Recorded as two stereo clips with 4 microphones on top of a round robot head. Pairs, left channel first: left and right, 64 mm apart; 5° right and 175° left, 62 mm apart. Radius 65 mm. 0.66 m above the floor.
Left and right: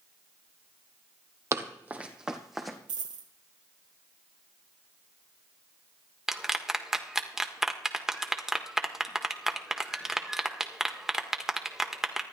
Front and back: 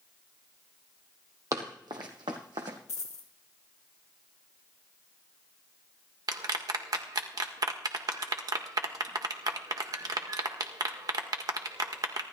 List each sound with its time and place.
1.5 s running footsteps: 130° right, 1.6 m; by 2.8 s straight behind, 2.5 m
2.9 s a dropped coin: 65° right, 1.3 m
6.3 s a clap: 170° right, 1.5 m